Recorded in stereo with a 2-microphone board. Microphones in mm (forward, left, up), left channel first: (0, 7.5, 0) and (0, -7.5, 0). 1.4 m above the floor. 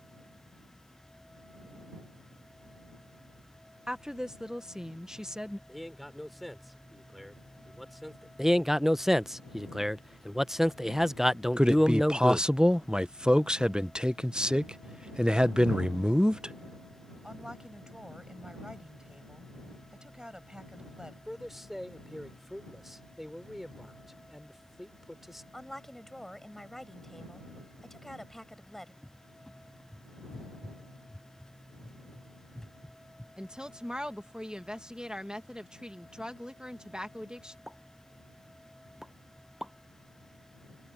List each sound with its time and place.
3.9 s a woman speaking: 45° right (ahead or behind)
5.7 s a man speaking: centre (ahead or behind)
8.4 s a man speaking: 25° right (ahead or behind)
11.6 s a man speaking: 80° right
17.2 s a woman speaking: 60° right (ahead or behind)
21.2 s a man speaking: 20° right (ahead or behind)
25.5 s a woman speaking: 20° left (ahead or behind)
29.0 s a cupboard door: 50° left (ahead or behind)
33.4 s a woman speaking: 70° right (ahead or behind)
37.7 s a pop: 30° right (ahead or behind)